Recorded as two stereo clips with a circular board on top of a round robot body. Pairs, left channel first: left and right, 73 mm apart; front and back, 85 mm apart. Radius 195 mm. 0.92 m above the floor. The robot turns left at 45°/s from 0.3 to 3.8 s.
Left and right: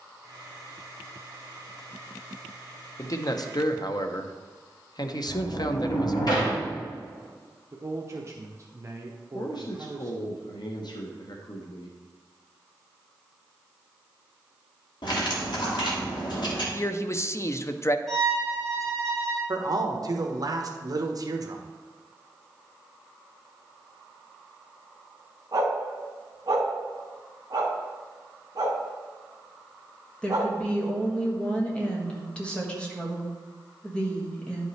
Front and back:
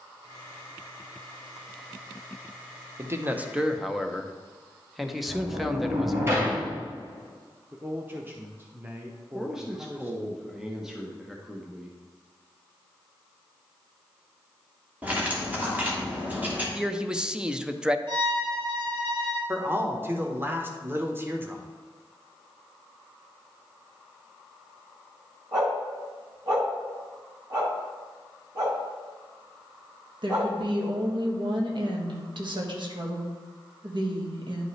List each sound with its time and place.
3.0 s a man speaking: 130° left, 0.8 m; by 6.3 s 90° left, 0.8 m
5.3 s a sliding door: 120° left, 1.8 m
7.7 s a man speaking: 125° right, 1.1 m
9.3 s a man speaking: 95° left, 1.0 m
15.0 s cutlery clinking: 110° left, 1.6 m
16.8 s a man speaking: 105° left, 0.7 m
18.1 s a violin: 175° left, 2.5 m
19.5 s a man speaking: 115° right, 1.2 m
25.5 s a dog barking: 135° right, 1.8 m
30.2 s a woman speaking: 165° left, 1.7 m